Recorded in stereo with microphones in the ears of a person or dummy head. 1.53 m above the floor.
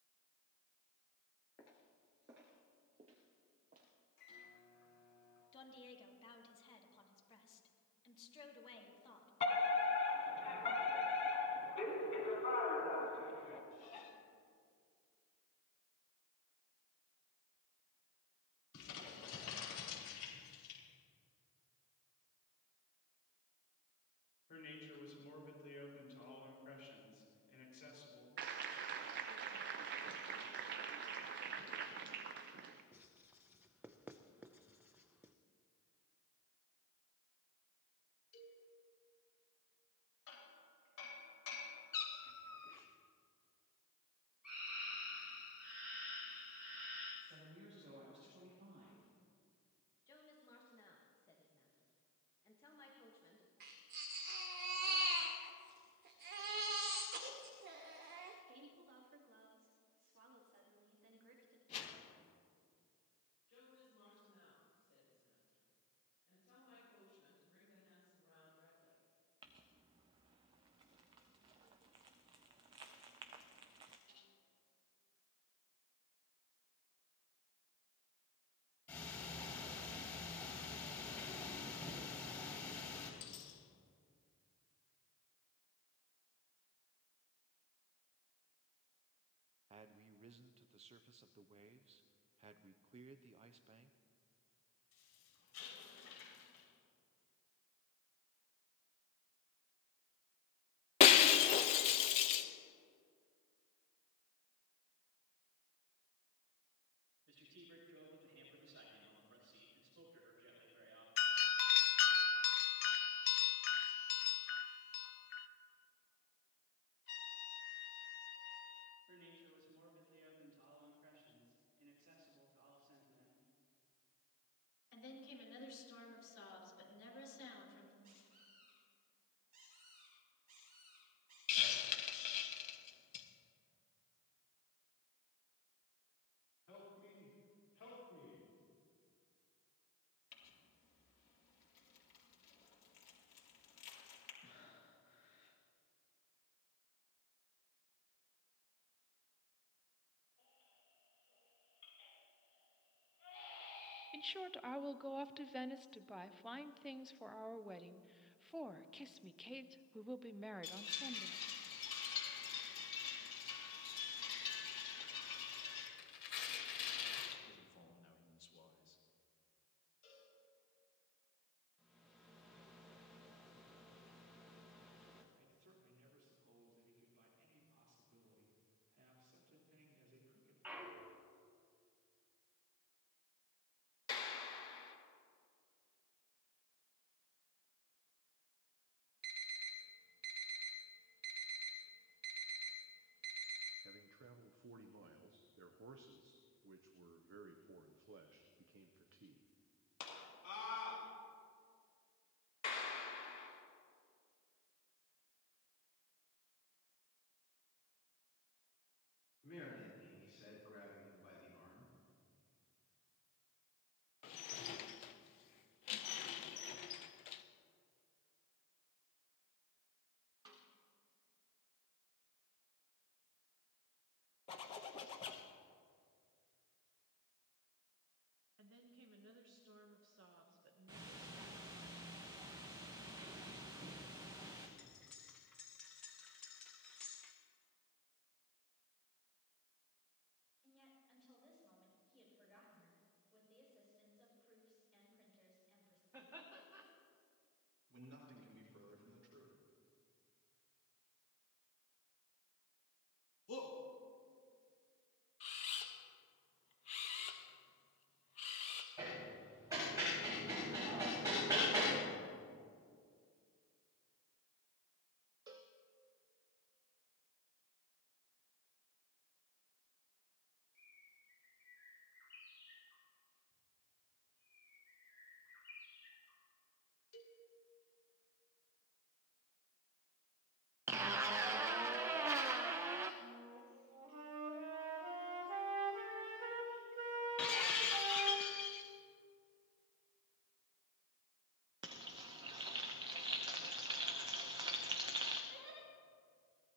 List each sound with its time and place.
1.6 s footsteps: 15° left (ahead or behind), 1.6 m; by 3.9 s 50° right (ahead or behind), 3 m
4.2 s a microwave: 60° left (ahead or behind), 4.5 m
5.5 s a woman speaking: 25° left (ahead or behind), 2.5 m
9.4 s a fire alarm: 30° left (ahead or behind), 2.5 m
13.7 s dishes clattering: 40° left (ahead or behind), 1.7 m
18.7 s crumpling: 75° left (ahead or behind), 5 m
24.5 s a man speaking: 40° left (ahead or behind), 4.5 m
28.4 s a clap: 55° right (ahead or behind), 0.8 m
32.9 s writing: 15° right (ahead or behind), 0.6 m
38.3 s a cowbell: 50° left (ahead or behind), 7.5 m
40.3 s hammering: 75° left (ahead or behind), 5 m
41.9 s a cat meowing: 15° left (ahead or behind), 1.1 m
44.4 s a scream: 15° right (ahead or behind), 4.5 m
47.2 s a woman speaking: 45° right (ahead or behind), 7 m
50.1 s a woman speaking: 15° left (ahead or behind), 1.3 m
53.6 s a baby crying: 50° right (ahead or behind), 1.7 m
58.5 s a woman speaking: 75° right (ahead or behind), 3 m
61.7 s a whoosh: 35° left (ahead or behind), 1.9 m
63.5 s a woman speaking: 55° left (ahead or behind), 7 m
69.4 s crumpling: 20° right (ahead or behind), 0.5 m
74.1 s a snare drum: 55° right (ahead or behind), 6 m
78.9 s ticking: 10° left (ahead or behind), 3 m
83.2 s a dropped coin: 65° left (ahead or behind), 4 m
89.7 s a man speaking: 35° right (ahead or behind), 0.5 m
94.9 s an explosion: 80° left, 5.5 m
101.0 s breaking glass: 35° left (ahead or behind), 0.8 m
107.3 s a man speaking: 75° right (ahead or behind), 7 m
111.2 s a doorbell: 80° left, 0.8 m
117.1 s a trumpet: 60° left (ahead or behind), 3.5 m
119.1 s a man speaking: 85° right, 3.5 m
124.9 s a woman speaking: 85° left, 5 m
128.0 s a squeak: 55° right (ahead or behind), 6.5 m
131.5 s a hiss: 40° left (ahead or behind), 1.4 m
136.7 s a man speaking: 70° left (ahead or behind), 4 m
140.3 s crumpling: 40° left (ahead or behind), 3 m
144.4 s breathing: 35° left (ahead or behind), 1.9 m
150.4 s a baby crying: 65° left (ahead or behind), 6 m
154.1 s a woman speaking: 5° right (ahead or behind), 0.5 m
160.6 s a chime: 25° left (ahead or behind), 3 m
166.0 s tearing paper: 60° left (ahead or behind), 2 m
167.5 s a man speaking: 55° left (ahead or behind), 1.9 m
170.0 s a cowbell: 35° left (ahead or behind), 5 m
171.8 s a rattle: 10° right (ahead or behind), 1.4 m
175.3 s a man speaking: 60° right (ahead or behind), 4 m
180.6 s a clunk: 10° right (ahead or behind), 1.8 m
184.1 s a clap: 25° left (ahead or behind), 1.7 m
189.2 s an alarm: 55° right (ahead or behind), 1.7 m
193.8 s a man speaking: 70° right (ahead or behind), 0.7 m
200.0 s a scream: 85° left, 2 m
202.6 s a clap: 30° left (ahead or behind), 2.5 m
209.4 s a man speaking: 50° left (ahead or behind), 3.5 m
214.2 s dishes clattering: 30° left (ahead or behind), 0.6 m
220.4 s a snare drum: 20° right (ahead or behind), 1.3 m
224.5 s a zipper: 20° left (ahead or behind), 0.8 m
228.6 s a woman speaking: 75° right (ahead or behind), 1.0 m
230.9 s ticking: 25° right (ahead or behind), 1.1 m
234.8 s cutlery clinking: centre (ahead or behind), 0.7 m
240.6 s a woman speaking: 5° right (ahead or behind), 6 m
246.1 s laughter: 20° right (ahead or behind), 2 m
247.9 s a man speaking: 85° right, 5 m
253.5 s a shout: 80° left, 1.7 m
255.4 s a camera shutter: 30° left (ahead or behind), 1.0 m
259.0 s hammering: 25° right (ahead or behind), 5 m
265.5 s a cowbell: 20° right (ahead or behind), 0.5 m
270.8 s a bird: 5° left (ahead or behind), 5 m
277.1 s a cowbell: 75° left (ahead or behind), 2.5 m
280.9 s a zipper: 20° right (ahead or behind), 0.6 m
283.2 s a flute: 25° right (ahead or behind), 1.5 m
287.4 s breaking glass: 10° left (ahead or behind), 0.6 m
291.8 s frying: 30° right (ahead or behind), 0.8 m
295.5 s a giggle: 80° right, 5.5 m